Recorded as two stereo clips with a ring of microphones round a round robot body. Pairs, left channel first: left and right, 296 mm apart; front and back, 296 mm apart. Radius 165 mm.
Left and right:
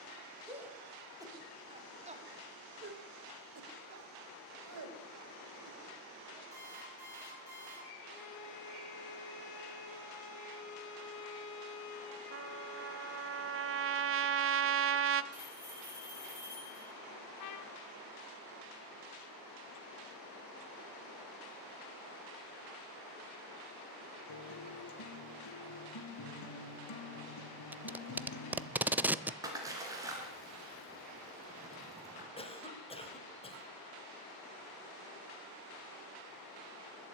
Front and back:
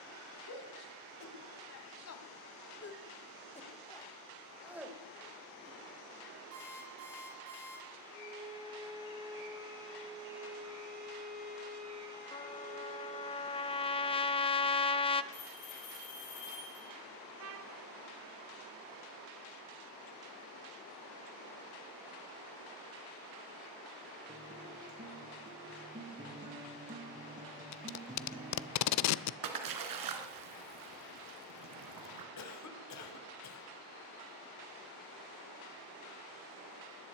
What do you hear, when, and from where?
0.5 s a shout: 5° right, 3 m; by 6.4 s 120° right, 3 m
6.5 s an alarm clock: 160° left, 10 m
8.0 s a violin: 105° left, 2 m
12.3 s a trumpet: 65° right, 0.6 m
15.3 s a bell: 35° left, 7 m
17.4 s a trumpet: 130° left, 0.5 m
24.3 s a guitar: 110° left, 1.9 m
27.7 s tape being pulled: 5° right, 0.5 m
29.4 s a splash: 170° right, 2 m
32.4 s a cough: 20° left, 2.5 m